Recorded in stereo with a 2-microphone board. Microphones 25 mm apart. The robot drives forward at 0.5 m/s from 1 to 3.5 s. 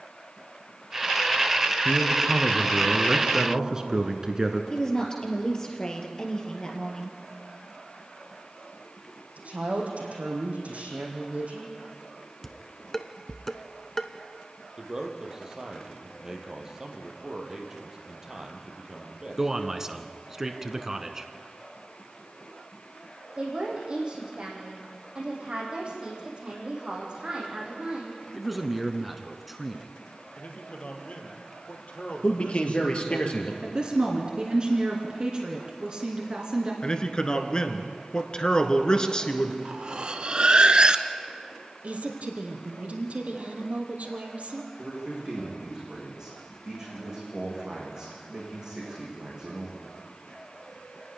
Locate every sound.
1.9 s a man speaking: 25° right (ahead or behind), 1.6 m
4.7 s a woman speaking: 25° left (ahead or behind), 3.5 m
9.4 s a woman speaking: 65° right (ahead or behind), 5 m
12.4 s dishes clattering: 15° left (ahead or behind), 0.9 m
14.8 s a man speaking: 25° right (ahead or behind), 3.5 m
19.4 s a man speaking: 20° right (ahead or behind), 1.1 m
23.4 s a woman speaking: 40° right (ahead or behind), 6 m
28.3 s a man speaking: centre (ahead or behind), 1.1 m
30.4 s a man speaking: 60° left (ahead or behind), 3.5 m
32.2 s a man speaking: 50° left (ahead or behind), 3 m
33.6 s a woman speaking: 40° right (ahead or behind), 2.0 m
36.8 s a man speaking: 35° left (ahead or behind), 1.8 m
39.6 s cutlery clinking: 40° right (ahead or behind), 0.9 m
41.8 s a woman speaking: 70° right (ahead or behind), 3 m
44.8 s a man speaking: 30° right (ahead or behind), 8.5 m